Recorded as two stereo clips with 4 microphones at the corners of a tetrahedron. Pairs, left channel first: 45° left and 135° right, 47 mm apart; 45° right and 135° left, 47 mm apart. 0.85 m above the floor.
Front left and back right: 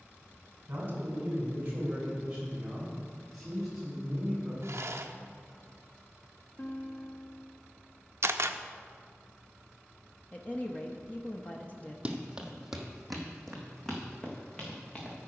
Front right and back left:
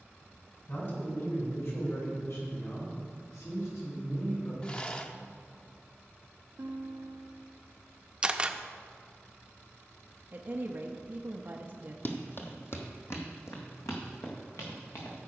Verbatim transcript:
Not to believe in mutual recognition beyond seems to me unlikely. At any rate, people invite us in.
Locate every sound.
0.7 s a man speaking: 90° right, 3 m; by 4.5 s 50° right, 7 m
4.6 s a rattle: 115° right, 0.6 m
6.6 s a guitar: 100° left, 1.1 m
8.2 s a camera shutter: 155° right, 0.5 m
10.3 s a woman speaking: 100° left, 0.7 m
12.1 s running footsteps: 80° right, 1.2 m; by 15.2 s 25° right, 3.5 m